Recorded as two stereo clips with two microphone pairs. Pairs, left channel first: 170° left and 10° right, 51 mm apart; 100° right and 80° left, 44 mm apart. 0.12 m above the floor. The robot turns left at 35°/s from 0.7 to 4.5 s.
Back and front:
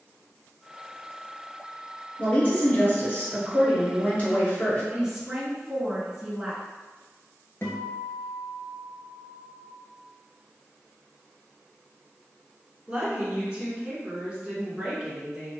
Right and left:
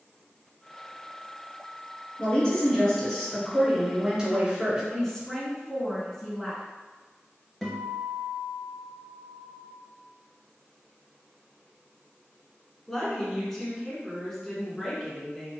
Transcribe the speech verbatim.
Lolita's injustice accordingly went away first. And he sprang forward as he laughed. Lucky you two caperers didn't break anything.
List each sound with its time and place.
2.2 s a woman speaking: 150° right, 1.5 m; by 4.8 s 130° left, 1.5 m
4.9 s a woman speaking: 55° right, 1.1 m
7.6 s a guitar: straight behind, 1.0 m
12.9 s a woman speaking: 35° right, 1.2 m